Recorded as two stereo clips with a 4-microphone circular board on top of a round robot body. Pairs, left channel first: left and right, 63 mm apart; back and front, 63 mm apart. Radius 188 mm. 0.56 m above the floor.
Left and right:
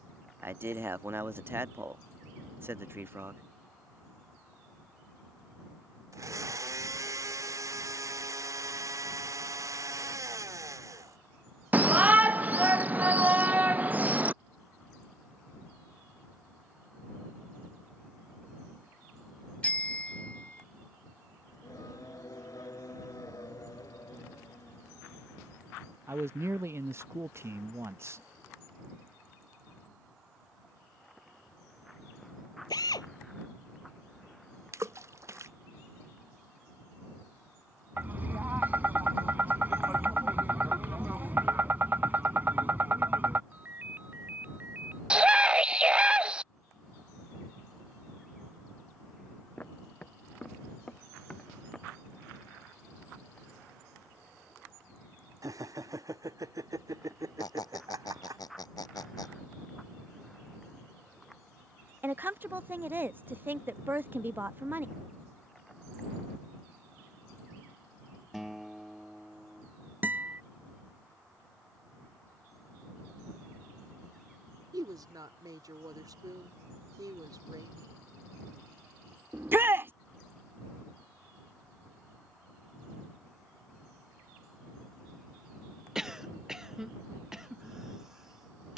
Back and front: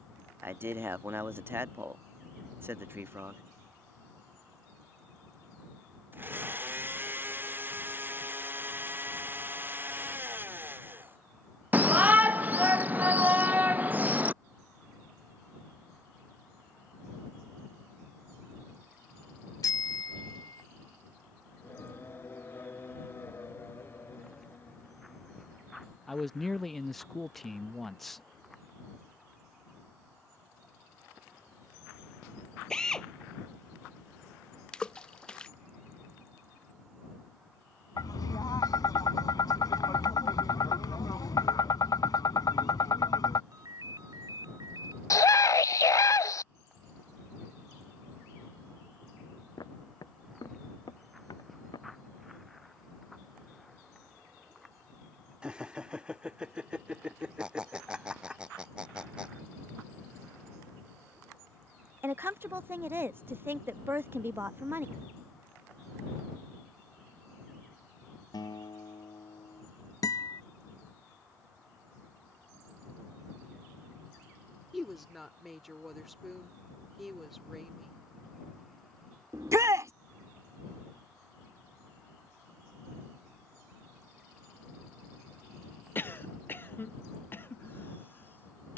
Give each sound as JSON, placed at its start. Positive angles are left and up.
{"t": 0.4, "sound": "a man speaking", "azimuth_deg": -45}
{"t": 6.1, "sound": "a blender", "azimuth_deg": -60}
{"t": 11.7, "sound": "a shout", "azimuth_deg": -45}
{"t": 19.6, "sound": "a bicycle bell", "azimuth_deg": 160}
{"t": 21.5, "sound": "singing", "azimuth_deg": 120}
{"t": 26.1, "sound": "a man speaking", "azimuth_deg": -95}
{"t": 32.7, "sound": "a drill", "azimuth_deg": 100}
{"t": 34.7, "sound": "a splash", "azimuth_deg": -110}
{"t": 38.0, "sound": "tapping", "azimuth_deg": -155}
{"t": 43.5, "sound": "a ringtone", "azimuth_deg": -30}
{"t": 45.1, "sound": "a scream", "azimuth_deg": -165}
{"t": 49.6, "sound": "footsteps", "azimuth_deg": 155}
{"t": 55.4, "sound": "laughter", "azimuth_deg": -75}
{"t": 57.4, "sound": "a squeak", "azimuth_deg": 75}
{"t": 62.0, "sound": "a woman speaking", "azimuth_deg": -45}
{"t": 68.3, "sound": "a guitar", "azimuth_deg": 180}
{"t": 70.0, "sound": "a guitar", "azimuth_deg": -155}
{"t": 74.7, "sound": "a woman speaking", "azimuth_deg": -90}
{"t": 79.3, "sound": "a shout", "azimuth_deg": -40}
{"t": 86.0, "sound": "a cough", "azimuth_deg": -170}